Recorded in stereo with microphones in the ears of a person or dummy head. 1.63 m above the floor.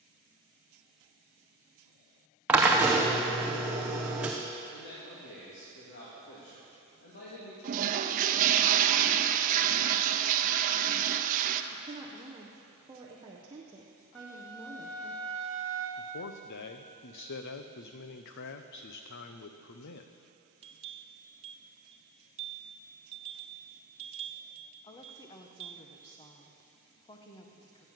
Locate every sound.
2.5 s a drill: 5° right (ahead or behind), 0.9 m
4.7 s a man speaking: 60° left (ahead or behind), 2.5 m
7.6 s a toilet flushing: 45° right (ahead or behind), 0.8 m
11.7 s a woman speaking: 15° right (ahead or behind), 0.7 m
14.2 s a flute: 5° left (ahead or behind), 1.8 m
16.0 s a man speaking: 55° left (ahead or behind), 0.8 m
20.6 s a bell: 35° right (ahead or behind), 1.3 m
24.8 s a woman speaking: 25° left (ahead or behind), 1.0 m